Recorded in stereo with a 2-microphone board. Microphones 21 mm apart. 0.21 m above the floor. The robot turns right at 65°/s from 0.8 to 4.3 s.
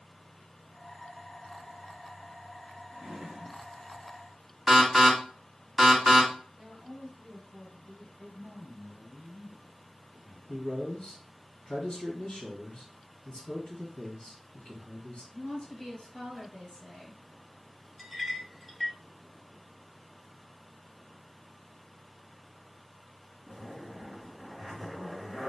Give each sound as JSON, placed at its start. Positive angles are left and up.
{"t": 2.9, "sound": "a drawer", "azimuth_deg": -105, "distance_m": 0.9}
{"t": 4.7, "sound": "an alarm", "side_deg": 0, "distance_m": 1.9}
{"t": 6.6, "sound": "a woman speaking", "side_deg": -20, "distance_m": 1.0}
{"t": 8.2, "sound": "a man speaking", "side_deg": -30, "distance_m": 1.2}
{"t": 10.5, "sound": "a man speaking", "side_deg": 45, "distance_m": 1.5}
{"t": 15.3, "sound": "a woman speaking", "side_deg": 40, "distance_m": 2.5}
{"t": 18.0, "sound": "a clink", "side_deg": 5, "distance_m": 0.6}
{"t": 23.5, "sound": "a zipper", "side_deg": 20, "distance_m": 2.0}